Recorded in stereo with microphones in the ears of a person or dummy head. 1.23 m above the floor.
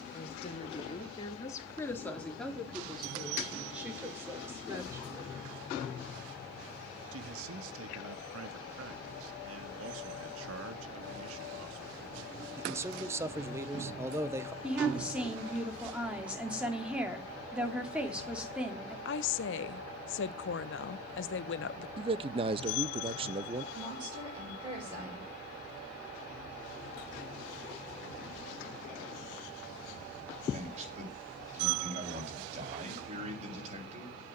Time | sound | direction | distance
0.1 | a woman speaking | 40° left (ahead or behind) | 3.5 m
7.1 | a man speaking | 90° right | 1.8 m
12.6 | a man speaking | 10° right (ahead or behind) | 0.8 m
14.6 | a woman speaking | 10° right (ahead or behind) | 3 m
19.1 | a woman speaking | 65° left (ahead or behind) | 1.0 m
22.0 | a man speaking | 25° right (ahead or behind) | 0.6 m
23.7 | a woman speaking | 30° right (ahead or behind) | 5 m
30.5 | a man speaking | 45° right (ahead or behind) | 7 m